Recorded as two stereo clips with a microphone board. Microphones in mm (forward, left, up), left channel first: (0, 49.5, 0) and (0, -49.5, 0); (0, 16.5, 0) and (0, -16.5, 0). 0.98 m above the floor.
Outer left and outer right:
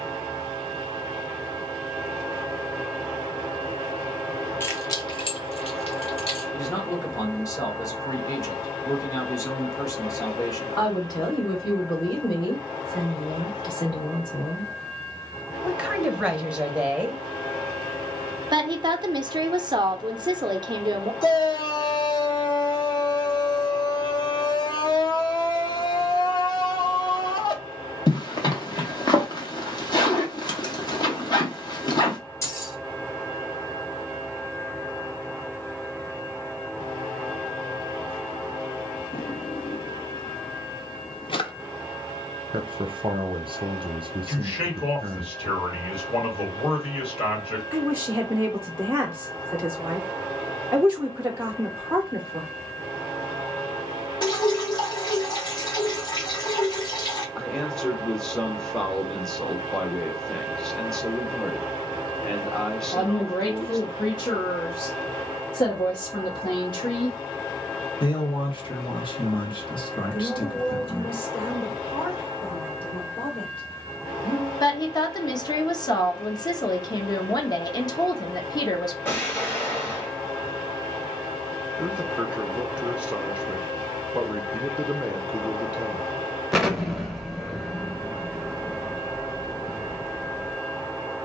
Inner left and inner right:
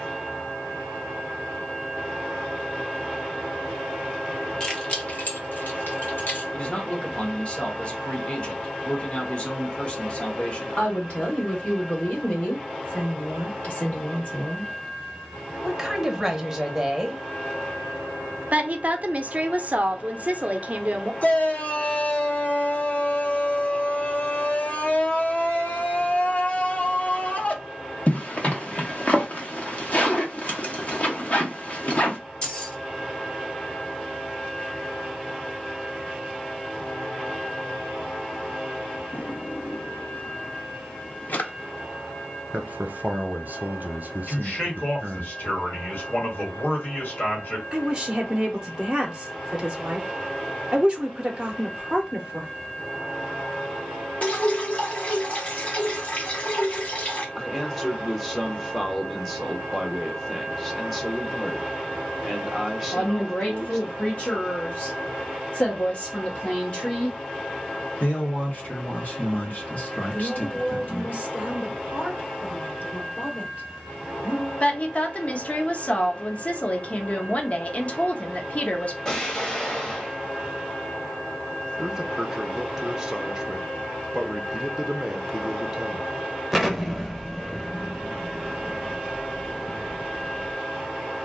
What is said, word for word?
He does not look upon himself as a free agent, working out his own personal salvation. I would tell you if you would believe me, Samuel, descending once more. What kind of writers are they? But he felt the mystery was solved when Cicely came to him. For faraway soldiers who to shake off this tyranny is one of the worthiest objects. I wish she had been able to dance, said his wife. I wish we could have gotten a partner for her. I answered with some foul insult by way of thanks, and so we parted. And I set ungrateful creatures, said a voice from the plane tree. Neil watched her while she munched a striped stick of peppermint. Stand apart from it and above it. But he thought the mystery was solved when Cicely came to him one day and told him that Peter was... Bertha Kircher looked her astonishment, but repeated the demand to the lieutenant.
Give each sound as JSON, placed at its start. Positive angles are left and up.
{"t": 4.6, "sound": "keys jangling", "side_deg": 25, "distance_m": 0.8}
{"t": 6.5, "sound": "a man speaking", "side_deg": 35, "distance_m": 0.9}
{"t": 10.8, "sound": "a woman speaking", "side_deg": 45, "distance_m": 1.3}
{"t": 15.6, "sound": "a woman speaking", "side_deg": -10, "distance_m": 0.7}
{"t": 18.5, "sound": "a woman speaking", "side_deg": -50, "distance_m": 0.5}
{"t": 21.2, "sound": "a shout", "side_deg": 45, "distance_m": 0.7}
{"t": 28.1, "sound": "a zipper", "side_deg": 45, "distance_m": 0.7}
{"t": 32.4, "sound": "keys jangling", "side_deg": 30, "distance_m": 1.0}
{"t": 39.1, "sound": "a drawer", "side_deg": 60, "distance_m": 0.5}
{"t": 42.5, "sound": "a man speaking", "side_deg": -60, "distance_m": 0.6}
{"t": 44.3, "sound": "a man speaking", "side_deg": 70, "distance_m": 1.7}
{"t": 47.7, "sound": "a woman speaking", "side_deg": -20, "distance_m": 0.7}
{"t": 54.2, "sound": "dripping", "side_deg": 45, "distance_m": 0.8}
{"t": 57.4, "sound": "a man speaking", "side_deg": 5, "distance_m": 0.8}
{"t": 62.9, "sound": "a woman speaking", "side_deg": 50, "distance_m": 1.0}
{"t": 68.0, "sound": "a man speaking", "side_deg": 55, "distance_m": 1.2}
{"t": 70.1, "sound": "a woman speaking", "side_deg": 65, "distance_m": 1.6}
{"t": 74.6, "sound": "a woman speaking", "side_deg": 40, "distance_m": 0.6}
{"t": 79.0, "sound": "an explosion", "side_deg": 20, "distance_m": 1.1}
{"t": 81.8, "sound": "a man speaking", "side_deg": -10, "distance_m": 0.5}
{"t": 86.5, "sound": "an explosion", "side_deg": 0, "distance_m": 0.6}